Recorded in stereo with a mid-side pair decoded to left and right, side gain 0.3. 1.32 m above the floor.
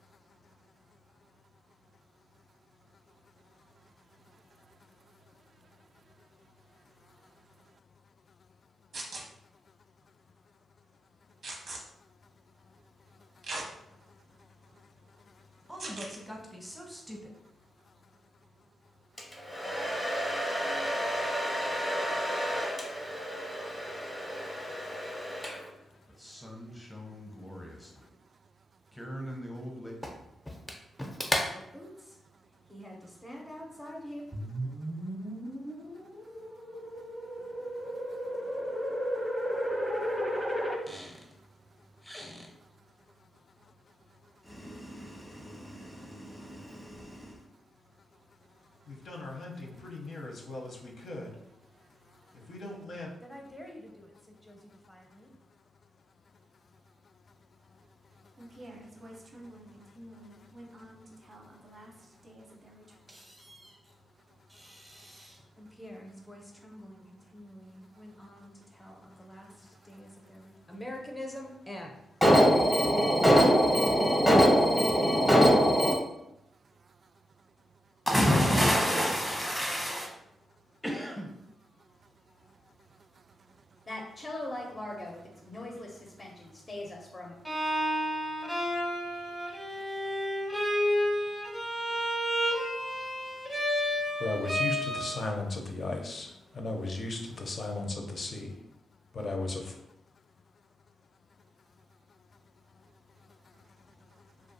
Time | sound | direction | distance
8.9 | tearing paper | 65° right | 0.6 m
15.7 | a woman speaking | 5° right | 0.8 m
19.2 | a hair dryer | 10° left | 0.7 m
26.1 | a man speaking | 5° left | 0.8 m
30.0 | a clap | 10° left | 0.5 m
31.5 | a woman speaking | 20° left | 0.6 m
34.3 | a whoosh | 25° right | 0.6 m
40.9 | a squeak | 5° left | 0.6 m
44.4 | boiling | 10° left | 0.7 m
48.9 | a man speaking | 65° left | 0.6 m
53.2 | a woman speaking | 5° left | 0.7 m
58.4 | a woman speaking | 45° right | 0.6 m
63.1 | a squeak | 25° right | 0.6 m
65.6 | a woman speaking | 10° left | 0.6 m
70.7 | a woman speaking | 5° left | 0.6 m
72.2 | an alarm | 10° left | 0.7 m
78.1 | a splash | 5° left | 0.8 m
80.8 | a cough | 10° left | 0.7 m
83.9 | a woman speaking | 30° left | 0.5 m
87.5 | a violin | straight ahead | 0.7 m
94.2 | a man speaking | 50° left | 0.5 m